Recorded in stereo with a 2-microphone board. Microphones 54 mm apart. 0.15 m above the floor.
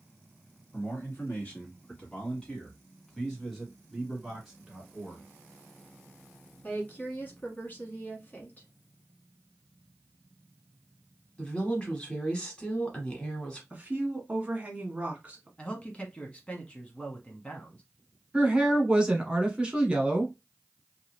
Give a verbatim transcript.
For more information or to volunteer, please visit LibriVox dot org. By a curious perversity of fate. The village was very still and the air was a few overhanging rocks. I hope you kept your expenditures well within bounds. Her hair was an artificial yellow.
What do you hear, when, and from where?
0.7 s a man speaking: 35° left (ahead or behind), 2.0 m; by 5.2 s 15° right (ahead or behind), 2.5 m
6.6 s a woman speaking: 35° left (ahead or behind), 1.4 m
11.4 s a woman speaking: 20° left (ahead or behind), 1.4 m
13.7 s a woman speaking: 25° right (ahead or behind), 1.2 m
15.6 s a man speaking: 20° left (ahead or behind), 1.1 m
18.3 s a woman speaking: 20° right (ahead or behind), 1.1 m